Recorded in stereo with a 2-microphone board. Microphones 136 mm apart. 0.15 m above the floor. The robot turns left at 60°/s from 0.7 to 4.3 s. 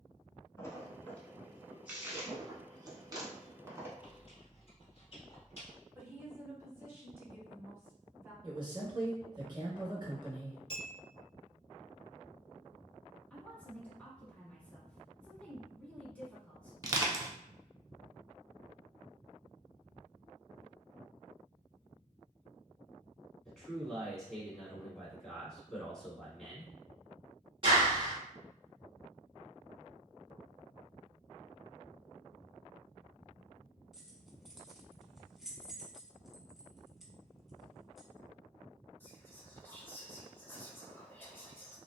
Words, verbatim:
But he is in a position to give the most valuable. It was simply the camp of a company. I want something to occupy myself. Something really difficult. The true lie is hated not only by the gods, but also by men.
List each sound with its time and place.
0.6 s a splash: 20° left (ahead or behind), 0.9 m; by 3.9 s 15° right (ahead or behind), 0.9 m
4.0 s chewing: 35° left (ahead or behind), 0.9 m; by 5.8 s 50° left (ahead or behind), 0.9 m
6.0 s a woman speaking: 20° right (ahead or behind), 1.3 m
8.4 s a man speaking: 35° right (ahead or behind), 1.6 m
10.7 s a clink: 55° right (ahead or behind), 1.6 m
13.3 s a woman speaking: 10° left (ahead or behind), 1.4 m
16.8 s crushing: 30° right (ahead or behind), 0.5 m
23.4 s a man speaking: 5° left (ahead or behind), 1.5 m
27.6 s a clap: 40° right (ahead or behind), 1.6 m
33.9 s keys jangling: centre (ahead or behind), 0.8 m
39.0 s whispering: 15° left (ahead or behind), 1.5 m